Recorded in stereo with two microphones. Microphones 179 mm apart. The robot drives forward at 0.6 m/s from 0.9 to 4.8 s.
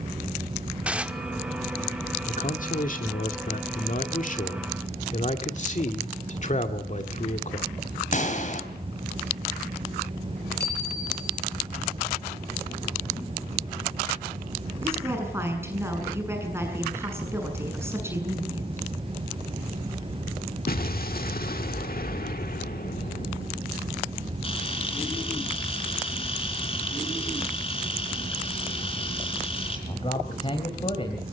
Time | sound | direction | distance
0.9 | dishes clattering | 5° right (ahead or behind) | 1.1 m
2.3 | a man speaking | 50° left (ahead or behind) | 2.0 m
8.1 | a pop | 50° left (ahead or behind) | 3 m
10.6 | a bicycle bell | 75° left (ahead or behind) | 10 m
14.8 | a woman speaking | 15° right (ahead or behind) | 7.5 m
20.7 | an explosion | 65° left (ahead or behind) | 1.4 m
24.4 | a camera shutter | 35° left (ahead or behind) | 4 m
29.9 | a man speaking | 35° left (ahead or behind) | 3 m